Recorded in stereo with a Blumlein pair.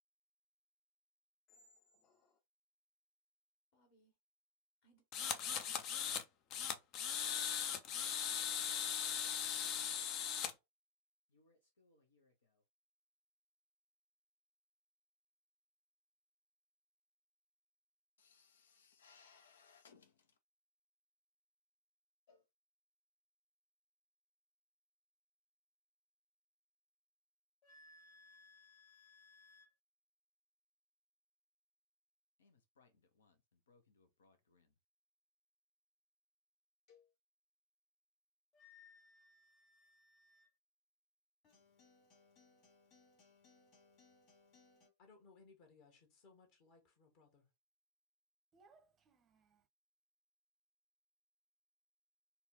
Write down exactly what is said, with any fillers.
Bobby, I d- You were at school a year ago. Amos brightened at once and broke into a broad grin. I don't know anybody I should so much like for a brother. Yota.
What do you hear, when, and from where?
1.5 s a squeak: 30° left, 0.8 m
3.7 s a woman speaking: 50° left, 1.6 m
5.1 s a drill: 40° left, 0.5 m
11.3 s a man speaking: 65° left, 0.7 m
18.2 s a pop: 65° left, 0.5 m
22.3 s a cowbell: 55° left, 1.3 m
27.6 s a flute: 40° left, 1.8 m
32.4 s a man speaking: 65° left, 0.7 m
36.9 s a cowbell: 40° left, 1.8 m
38.5 s a flute: 30° left, 1.1 m
41.4 s a guitar: 40° left, 1.9 m
45.0 s a woman speaking: 45° left, 1.3 m
48.5 s a child speaking: 25° right, 0.8 m